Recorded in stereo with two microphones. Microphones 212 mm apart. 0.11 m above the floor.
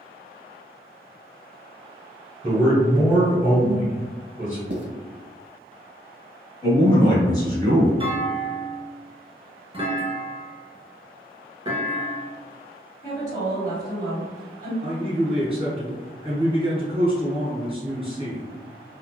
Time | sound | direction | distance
2.4 | a man speaking | 15° right (ahead or behind) | 1.5 m
4.7 | writing | 55° right (ahead or behind) | 0.6 m
6.6 | a man speaking | 20° left (ahead or behind) | 1.1 m
8.0 | a clunk | 25° right (ahead or behind) | 0.7 m
13.0 | a woman speaking | 35° left (ahead or behind) | 2.0 m
14.8 | a man speaking | 25° right (ahead or behind) | 1.3 m